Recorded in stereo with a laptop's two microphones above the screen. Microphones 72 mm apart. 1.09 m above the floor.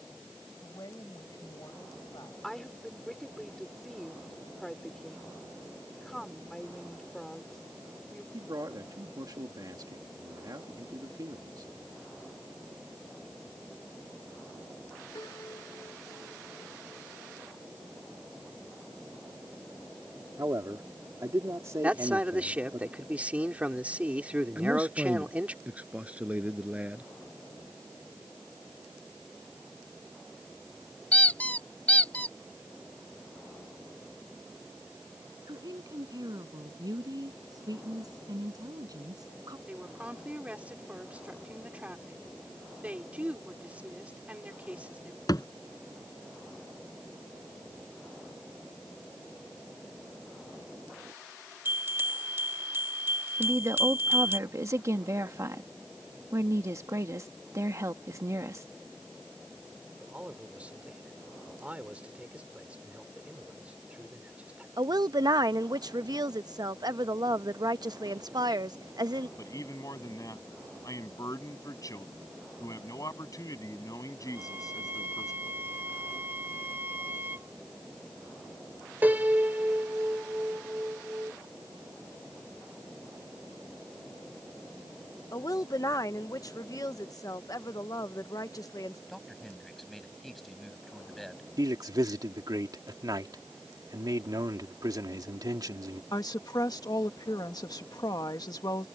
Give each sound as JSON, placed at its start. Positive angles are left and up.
{"t": 0.6, "sound": "a woman speaking", "side_deg": 65}
{"t": 2.4, "sound": "a woman speaking", "side_deg": 5}
{"t": 8.3, "sound": "a man speaking", "side_deg": -65}
{"t": 15.2, "sound": "a piano", "side_deg": 70}
{"t": 20.4, "sound": "a man speaking", "side_deg": -45}
{"t": 21.8, "sound": "a man speaking", "side_deg": -20}
{"t": 24.6, "sound": "a man speaking", "side_deg": -20}
{"t": 31.1, "sound": "a squeak", "side_deg": 20}
{"t": 35.5, "sound": "a woman speaking", "side_deg": -60}
{"t": 39.7, "sound": "a woman speaking", "side_deg": -20}
{"t": 45.3, "sound": "a thud", "side_deg": 65}
{"t": 51.6, "sound": "a bell", "side_deg": -35}
{"t": 53.4, "sound": "a woman speaking", "side_deg": -45}
{"t": 60.0, "sound": "a man speaking", "side_deg": -20}
{"t": 64.8, "sound": "a woman speaking", "side_deg": -70}
{"t": 69.4, "sound": "a man speaking", "side_deg": 55}
{"t": 74.3, "sound": "a violin", "side_deg": -30}
{"t": 79.0, "sound": "a piano", "side_deg": -25}
{"t": 85.3, "sound": "a woman speaking", "side_deg": 55}
{"t": 89.1, "sound": "a man speaking", "side_deg": 5}
{"t": 91.6, "sound": "a man speaking", "side_deg": -65}
{"t": 96.1, "sound": "a woman speaking", "side_deg": 70}